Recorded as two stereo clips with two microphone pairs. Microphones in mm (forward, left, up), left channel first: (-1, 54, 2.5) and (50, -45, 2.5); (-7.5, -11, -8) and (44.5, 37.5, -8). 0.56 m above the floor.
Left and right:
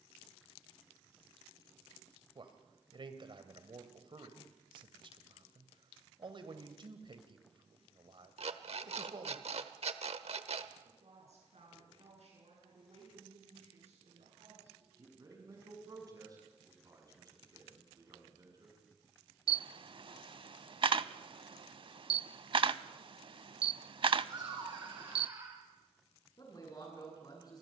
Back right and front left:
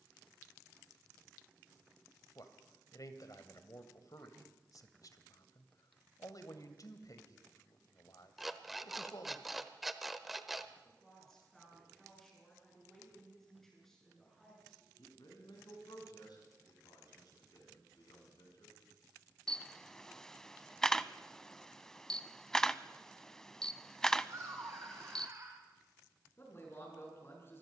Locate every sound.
2.4 s a man speaking: 105° right, 2 m
8.4 s an alarm clock: 45° right, 1.1 m
10.8 s a woman speaking: 50° right, 9 m
15.0 s a man speaking: 120° right, 6.5 m
19.5 s a camera shutter: 55° right, 0.6 m
24.3 s laughter: 5° right, 3 m
26.4 s a man speaking: 170° left, 8.5 m